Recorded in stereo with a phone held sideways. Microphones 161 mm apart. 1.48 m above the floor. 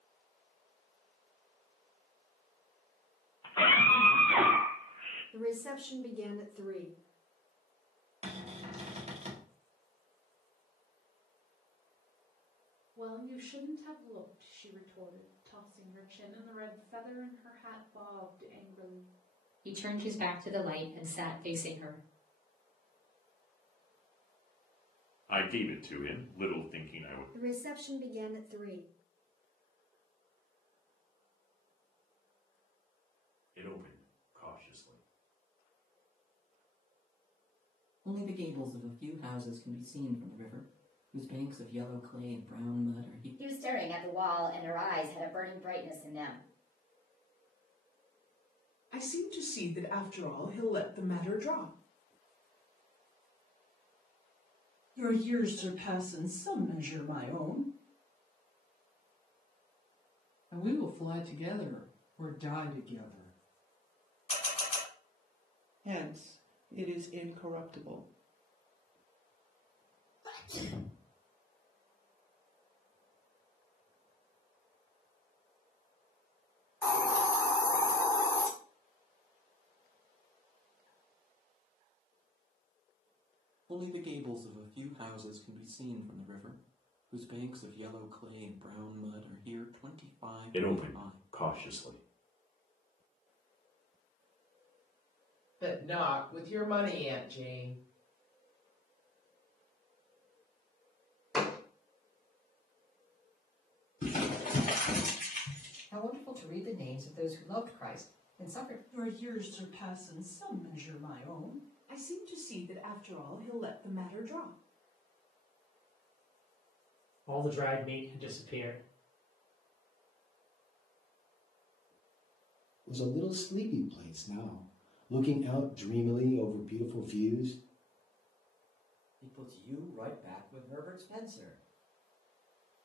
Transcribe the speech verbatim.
The reception began at three. Well, you shouldn't have looked, she retorted, tossing her chin, and the red feather in her hat bobbed angrily. He turned his back to the light and sat facing her. I gave it to him, little thinking I would... The reception began at three. It opened cautiously. Only the gables of a few houses can be seen from the river, whose banks of yellow clay and brown mud are heaped. He was staring at the wall, and her eyes had a burning brightness in them. I seem to see that after all he'll let the matter drop. Your years surpass in some measure my own. And we will fly together, or die together. Hence, it is incorruptible. What? Only the gables of a few houses can be seen from the river, whose banks of yellow clay and brown mud are here twenty-five feet high. It opened cautiously. But not with your money, Aunt Jane. How wonderful to read the names of those who loved Christ and suffered. Your years surpass in some measure my own. I seem to see that after all he'll let the matter drop. All the dried meat had disappeared. It was a little sleepy place now, looking out dreamily over beautiful views. He puts you right back with Herbert Spencer.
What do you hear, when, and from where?
3.4 s a scream: 25° left (ahead or behind), 0.9 m; by 5.2 s 50° right (ahead or behind), 0.6 m
5.3 s a woman speaking: 5° right (ahead or behind), 0.7 m
8.2 s a cupboard door: 40° right (ahead or behind), 0.5 m
13.0 s a woman speaking: 75° right (ahead or behind), 0.7 m
19.6 s a woman speaking: 55° right (ahead or behind), 0.7 m
25.3 s a man speaking: 60° left (ahead or behind), 0.6 m
27.3 s a woman speaking: 70° right (ahead or behind), 0.5 m
33.6 s a man speaking: 55° right (ahead or behind), 1.3 m
38.0 s a man speaking: 50° right (ahead or behind), 1.6 m
43.4 s a woman speaking: 10° right (ahead or behind), 1.3 m
48.9 s a woman speaking: 75° left (ahead or behind), 0.8 m
55.0 s a woman speaking: 60° right (ahead or behind), 1.3 m
60.5 s a woman speaking: 30° left (ahead or behind), 0.8 m
64.3 s a camera shutter: 45° left (ahead or behind), 1.4 m
65.8 s a woman speaking: 45° right (ahead or behind), 0.5 m
70.2 s a sneeze: 25° left (ahead or behind), 0.5 m
76.8 s a hiss: 10° left (ahead or behind), 0.8 m
83.7 s a man speaking: 30° right (ahead or behind), 0.6 m
90.5 s a man speaking: 35° left (ahead or behind), 0.8 m
95.6 s a woman speaking: 20° left (ahead or behind), 1.2 m
101.3 s a gunshot: 5° right (ahead or behind), 0.6 m
104.0 s crumpling: 50° left (ahead or behind), 1.5 m
105.9 s a man speaking: 15° left (ahead or behind), 1.6 m
108.9 s a woman speaking: 15° left (ahead or behind), 1.6 m
111.9 s a woman speaking: 45° right (ahead or behind), 1.5 m
117.3 s a man speaking: 40° left (ahead or behind), 0.6 m
122.9 s a man speaking: 40° left (ahead or behind), 0.6 m
129.2 s a man speaking: 65° right (ahead or behind), 0.9 m